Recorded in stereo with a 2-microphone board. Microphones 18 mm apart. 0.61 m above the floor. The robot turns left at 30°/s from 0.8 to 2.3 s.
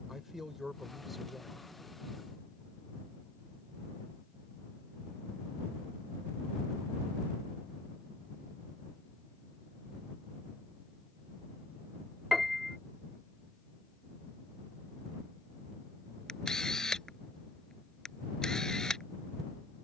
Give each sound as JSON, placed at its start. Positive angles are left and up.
{"t": 0.1, "sound": "a man speaking", "side_deg": -10}
{"t": 12.3, "sound": "a piano", "side_deg": 0}
{"t": 16.3, "sound": "a camera shutter", "side_deg": 30}